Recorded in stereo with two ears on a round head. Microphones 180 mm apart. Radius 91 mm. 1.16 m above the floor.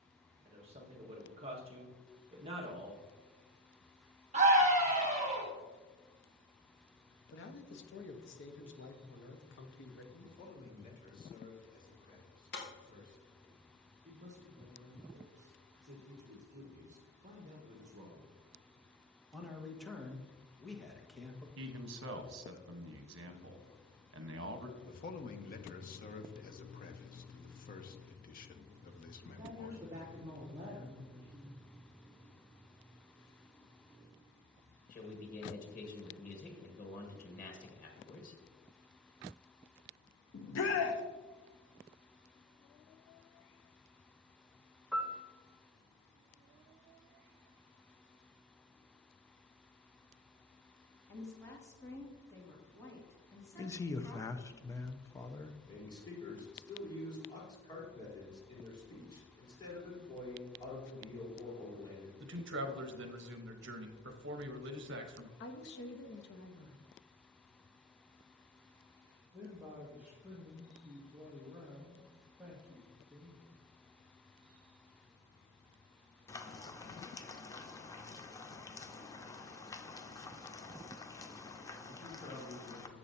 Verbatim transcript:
I know something of what it would cost you, but not all. But how did the story of the Savior's life on earth come to be written? The following letter served as a preface. First, it must be done like this. Since this is serious, find out what's wrong. On our return, we had a camp. He himself set them the example, and they all were. The following letter served as a preface to the first edition of this memoir. That was the back of Noel's letter. Shall we begin education with music and go on to gymnastics afterwards? And this last spring, they were white and Is he a fast man, Father? Many speakers still use ox cart methods in their speech instead of employing automobile or overland. The two travelers then resumed their journey, performing religious acts from. I will show you the nature I learned. Then by the spring, you play around. Thank you.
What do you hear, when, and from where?
0.5 s a man speaking: 30° right (ahead or behind), 1.6 m
4.3 s a scream: 40° right (ahead or behind), 1.9 m
7.3 s a man speaking: 70° left (ahead or behind), 1.3 m
10.2 s a man speaking: 45° left (ahead or behind), 2 m
12.5 s breaking glass: 60° left (ahead or behind), 2.5 m
14.1 s a man speaking: 40° right (ahead or behind), 1.7 m
19.3 s a man speaking: centre (ahead or behind), 1.4 m
21.6 s a man speaking: 75° right (ahead or behind), 1.2 m
24.8 s a man speaking: 45° left (ahead or behind), 0.9 m
29.4 s a woman speaking: 15° right (ahead or behind), 2.5 m
34.9 s a man speaking: 45° left (ahead or behind), 1.8 m
40.3 s a shout: 75° left (ahead or behind), 0.9 m
44.9 s a piano: centre (ahead or behind), 1.0 m
51.1 s a woman speaking: 15° left (ahead or behind), 2.5 m
53.6 s a man speaking: 15° left (ahead or behind), 0.7 m
55.6 s a man speaking: 25° left (ahead or behind), 4 m
62.2 s a man speaking: 70° right (ahead or behind), 1.1 m
65.4 s a woman speaking: 65° left (ahead or behind), 1.2 m
69.3 s a man speaking: 5° right (ahead or behind), 1.7 m
76.3 s frying: 15° left (ahead or behind), 0.8 m
81.9 s a man speaking: 65° left (ahead or behind), 1.9 m